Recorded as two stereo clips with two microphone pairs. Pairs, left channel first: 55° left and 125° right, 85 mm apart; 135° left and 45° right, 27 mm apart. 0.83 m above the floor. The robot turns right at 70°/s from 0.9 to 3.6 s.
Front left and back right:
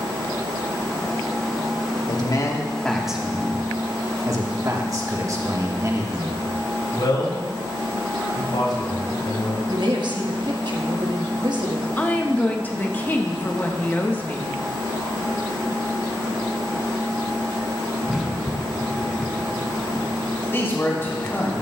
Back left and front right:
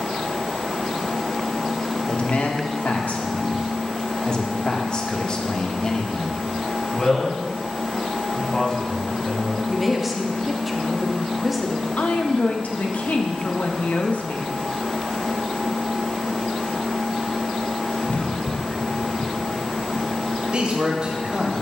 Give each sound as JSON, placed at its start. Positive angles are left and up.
{"t": 2.1, "sound": "a man speaking", "azimuth_deg": 85, "distance_m": 1.3}
{"t": 6.9, "sound": "a man speaking", "azimuth_deg": 75, "distance_m": 4.5}
{"t": 9.7, "sound": "a woman speaking", "azimuth_deg": -130, "distance_m": 1.3}
{"t": 12.0, "sound": "a woman speaking", "azimuth_deg": 125, "distance_m": 1.2}
{"t": 18.0, "sound": "a crack", "azimuth_deg": 155, "distance_m": 1.1}
{"t": 20.5, "sound": "a man speaking", "azimuth_deg": 0, "distance_m": 2.5}